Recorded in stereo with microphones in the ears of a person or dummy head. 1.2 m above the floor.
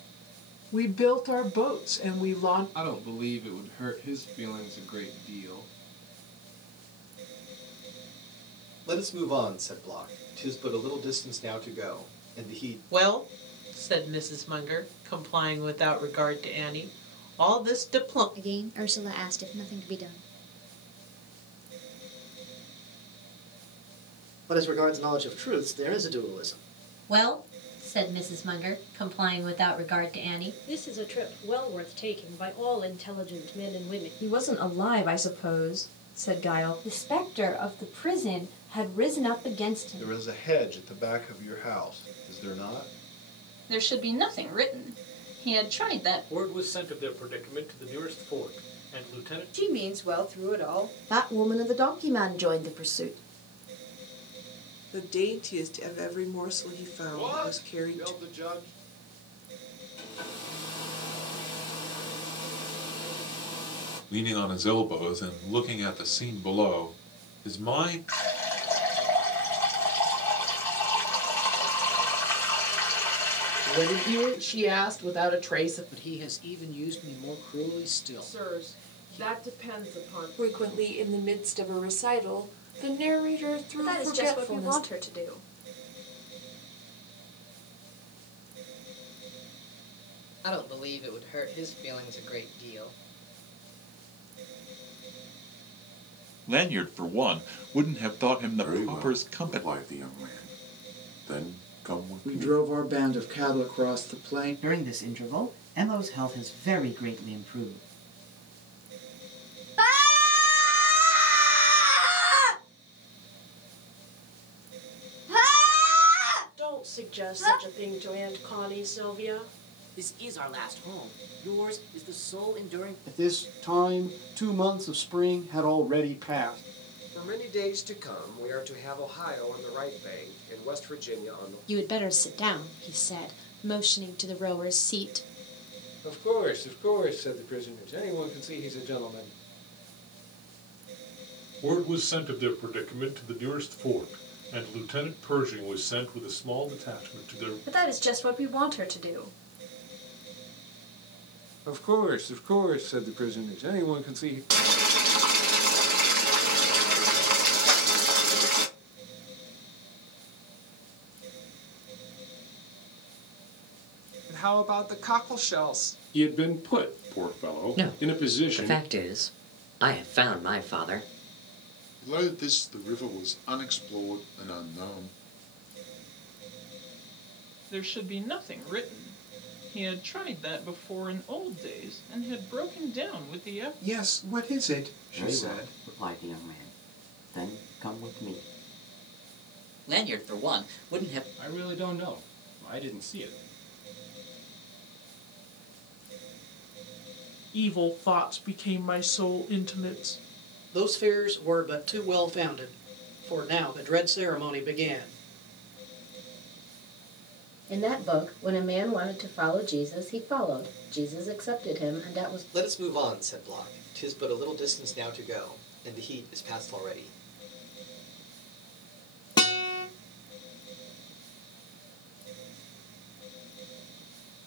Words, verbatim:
We built our boats and we launched... I don't believe it would hurt his feelings a great deal. Let us move on, said Block. 'Tis but a little distance now to go, and the heat... Well, said Missus Munger, complying without regard to Annie, all this diplom... Again, Ursula asked if nothing could be done. But as regards knowledge of truths, there is a dualism. Well, said Missus Munger, complying without regard to Annie. This is a trip well worth taking by all intelligent men and women. He wasn't alive, I suppose, said Guile. The spectre of the prison had risen up against him. There is a hedge at the back of your house, is there not? There should be nothing written. He had tried that. Word was sent of their predicament to the nearest fort, and Lieutenant... She means well through it all. That woman and the donkey man joined the pursuit. The daintiest of every morsel he found what? was carried to... the judge. Leaning on his elbows and looking at the scene below, his mind... What did you? She asked without a trace of... But he has even used me more cruelly still. Sirs, that depends upon... Frequently, in the midst of a recital, the narrator, through that is just what we want her to do. I don't believe it would hurt his feelings a great deal. Lanyard, for one, wouldn't have thought him the Very pauper's well, company. Replied the young man. Then come with we me. We drove our band of cattle across the plain. During this interval, Emmo's health has very greatly improved. Don't suggest such a thing to Aunt Connie, Sylvia. This is our last home. Yours is the sole enduring... At this time, two months of spring had already passed. For many days to come, we are to have Ohio on the right bank and West Virginia on the... You had better sit down, he said, motioning to the rower's seat. Of course, of course, said the prisoners. Anyone can see he's a gentleman. Word was sent of their predicament to the nearest fort, and Lieutenant Pershing was sent with a small detachment to their... But that is just what we want her to do. Of course, of course, said the prisoners. Anyone can see... And how about the cockle shells? He had been put, poor fellow, no, in a position... The fact is, I have found my father. Below this, the river was unexplored and unknown. There should be nothing written. He had tried that before in old days, and had broken down with the effort. Yes, what is it? She Very said. Well, replied the young man. Then come with me. Lanyard, for one, wouldn't have... I really don't know. I didn't see it. Evil thoughts became my sole intimates. Those fears were but too well founded, for now the dread ceremony began. In that book, when a man wanted to follow Jesus, he followed. Jesus accepted him, and that was... Let us move on, said Block. 'Tis but a little distance now to go, and the heat is past already.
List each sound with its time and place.
0.7 s a woman speaking: 85° left, 0.7 m
2.8 s a man speaking: 50° right (ahead or behind), 1.7 m
8.9 s a man speaking: 25° right (ahead or behind), 1.3 m
12.9 s a woman speaking: 60° right (ahead or behind), 1.0 m
18.4 s a woman speaking: 35° right (ahead or behind), 0.6 m
24.5 s a man speaking: 35° right (ahead or behind), 1.1 m
27.1 s a woman speaking: 45° right (ahead or behind), 1.6 m
30.7 s a woman speaking: 40° left (ahead or behind), 0.8 m
34.2 s a woman speaking: 65° left (ahead or behind), 0.7 m
36.8 s a woman speaking: 15° left (ahead or behind), 1.4 m
40.0 s a man speaking: 45° left (ahead or behind), 1.0 m
43.7 s a woman speaking: 40° right (ahead or behind), 1.3 m
46.3 s a man speaking: 15° left (ahead or behind), 1.1 m
49.5 s a woman speaking: 40° right (ahead or behind), 1.0 m
51.1 s a woman speaking: 15° right (ahead or behind), 0.6 m
54.9 s a woman speaking: 35° left (ahead or behind), 0.6 m
57.1 s a man speaking: 45° right (ahead or behind), 1.3 m
60.0 s a hair dryer: 25° left (ahead or behind), 1.3 m
64.1 s a man speaking: 25° left (ahead or behind), 1.0 m
68.1 s a running tap: 15° left (ahead or behind), 0.8 m
73.7 s a woman speaking: 15° right (ahead or behind), 0.8 m
75.9 s a man speaking: 45° left (ahead or behind), 0.6 m
78.2 s a woman speaking: 55° right (ahead or behind), 1.5 m
80.4 s a woman speaking: 45° right (ahead or behind), 1.3 m
83.8 s a woman speaking: 15° left (ahead or behind), 1.2 m
90.4 s a man speaking: 35° left (ahead or behind), 1.0 m
96.5 s a man speaking: 15° right (ahead or behind), 0.5 m
98.6 s a man speaking: 15° right (ahead or behind), 1.0 m
102.2 s a woman speaking: 35° right (ahead or behind), 0.7 m
104.6 s a man speaking: 45° right (ahead or behind), 1.7 m
109.8 s a shout: 10° right (ahead or behind), 0.6 m
116.6 s a woman speaking: 50° right (ahead or behind), 1.4 m
120.0 s a man speaking: 55° right (ahead or behind), 1.0 m
123.1 s a man speaking: 20° right (ahead or behind), 0.9 m
127.2 s a man speaking: 50° left (ahead or behind), 0.7 m
131.7 s a woman speaking: 25° left (ahead or behind), 0.5 m
136.0 s a man speaking: 45° left (ahead or behind), 0.8 m
141.6 s a man speaking: 45° right (ahead or behind), 1.5 m
147.7 s a woman speaking: 60° right (ahead or behind), 1.2 m
151.7 s a man speaking: 75° right (ahead or behind), 0.5 m
154.5 s boiling: 50° right (ahead or behind), 0.7 m
157.7 s a clap: 50° right (ahead or behind), 1.0 m
164.3 s a woman speaking: 75° right (ahead or behind), 0.7 m
166.1 s a man speaking: 30° left (ahead or behind), 0.7 m
167.8 s a man speaking: 45° right (ahead or behind), 0.6 m
172.0 s a man speaking: 40° left (ahead or behind), 0.7 m
177.7 s a woman speaking: 5° right (ahead or behind), 0.9 m
183.8 s a man speaking: 30° right (ahead or behind), 1.3 m
185.2 s a man speaking: 15° left (ahead or behind), 1.4 m
189.9 s a man speaking: 55° right (ahead or behind), 1.0 m
191.4 s a man speaking: 35° right (ahead or behind), 1.5 m
197.5 s a woman speaking: 70° left (ahead or behind), 0.7 m
200.7 s a man speaking: 40° right (ahead or behind), 1.0 m
207.7 s a woman speaking: 25° right (ahead or behind), 1.2 m
212.5 s a man speaking: 30° right (ahead or behind), 1.1 m
219.4 s a guitar: 25° left (ahead or behind), 0.7 m